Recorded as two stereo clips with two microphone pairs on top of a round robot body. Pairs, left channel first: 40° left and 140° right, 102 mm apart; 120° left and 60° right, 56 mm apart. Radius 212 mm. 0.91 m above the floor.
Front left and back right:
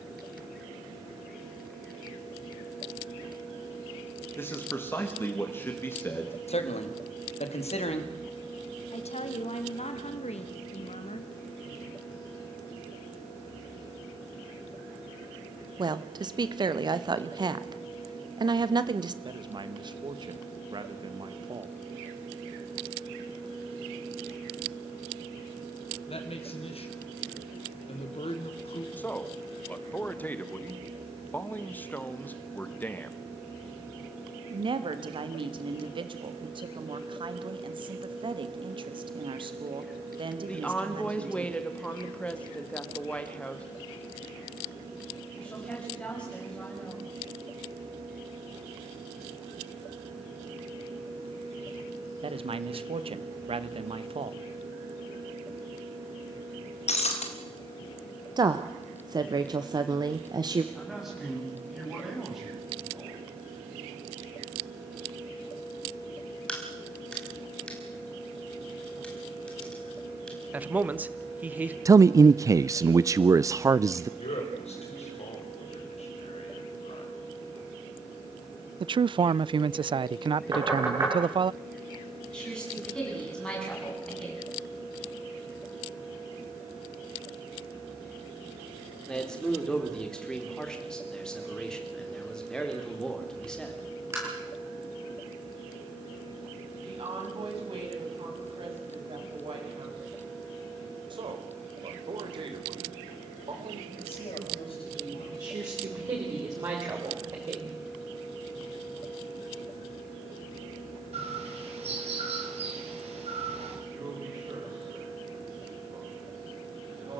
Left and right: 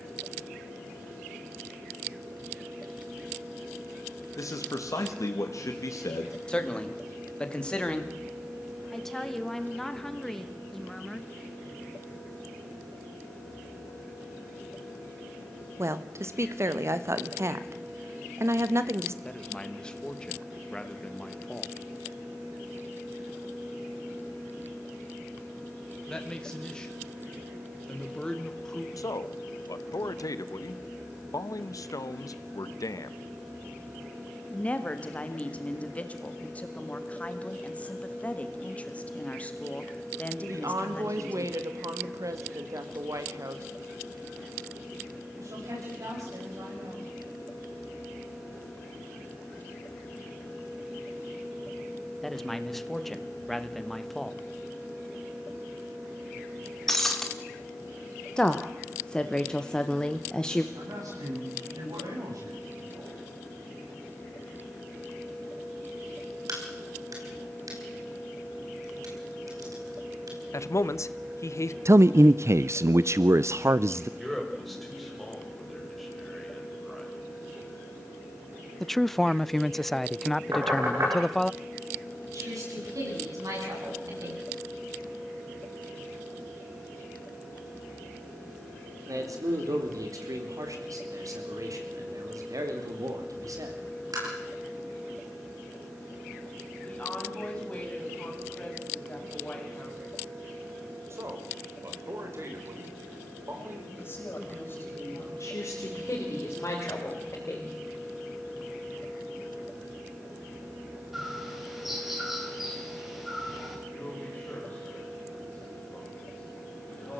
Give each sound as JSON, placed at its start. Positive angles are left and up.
{"t": 4.4, "sound": "a man speaking", "azimuth_deg": 110, "distance_m": 2.0}
{"t": 6.5, "sound": "a man speaking", "azimuth_deg": 50, "distance_m": 2.0}
{"t": 8.9, "sound": "a woman speaking", "azimuth_deg": 40, "distance_m": 1.8}
{"t": 15.8, "sound": "a woman speaking", "azimuth_deg": -95, "distance_m": 1.4}
{"t": 19.2, "sound": "a man speaking", "azimuth_deg": -165, "distance_m": 1.9}
{"t": 26.1, "sound": "a man speaking", "azimuth_deg": 50, "distance_m": 1.6}
{"t": 29.0, "sound": "a man speaking", "azimuth_deg": 120, "distance_m": 1.2}
{"t": 34.5, "sound": "a woman speaking", "azimuth_deg": -175, "distance_m": 1.3}
{"t": 40.5, "sound": "a woman speaking", "azimuth_deg": -40, "distance_m": 2.5}
{"t": 45.4, "sound": "a woman speaking", "azimuth_deg": -35, "distance_m": 8.0}
{"t": 52.2, "sound": "a man speaking", "azimuth_deg": -155, "distance_m": 1.5}
{"t": 56.9, "sound": "breaking glass", "azimuth_deg": 35, "distance_m": 1.8}
{"t": 58.4, "sound": "a woman speaking", "azimuth_deg": -165, "distance_m": 1.3}
{"t": 60.7, "sound": "a man speaking", "azimuth_deg": -50, "distance_m": 9.0}
{"t": 66.5, "sound": "a crack", "azimuth_deg": -40, "distance_m": 4.5}
{"t": 70.5, "sound": "a man speaking", "azimuth_deg": 150, "distance_m": 1.0}
{"t": 71.8, "sound": "a man speaking", "azimuth_deg": -90, "distance_m": 0.6}
{"t": 74.2, "sound": "a man speaking", "azimuth_deg": 35, "distance_m": 5.5}
{"t": 78.8, "sound": "a man speaking", "azimuth_deg": -155, "distance_m": 0.5}
{"t": 80.5, "sound": "knocking", "azimuth_deg": -80, "distance_m": 10.0}
{"t": 82.3, "sound": "a woman speaking", "azimuth_deg": -40, "distance_m": 8.0}
{"t": 89.1, "sound": "a man speaking", "azimuth_deg": -40, "distance_m": 4.0}
{"t": 94.1, "sound": "tapping", "azimuth_deg": -70, "distance_m": 9.0}
{"t": 96.8, "sound": "a woman speaking", "azimuth_deg": -165, "distance_m": 6.5}
{"t": 101.1, "sound": "a man speaking", "azimuth_deg": -100, "distance_m": 4.0}
{"t": 104.0, "sound": "a man speaking", "azimuth_deg": 70, "distance_m": 7.0}
{"t": 105.4, "sound": "a woman speaking", "azimuth_deg": 165, "distance_m": 3.5}
{"t": 111.1, "sound": "a bird", "azimuth_deg": -145, "distance_m": 4.5}
{"t": 113.9, "sound": "a man speaking", "azimuth_deg": -175, "distance_m": 7.0}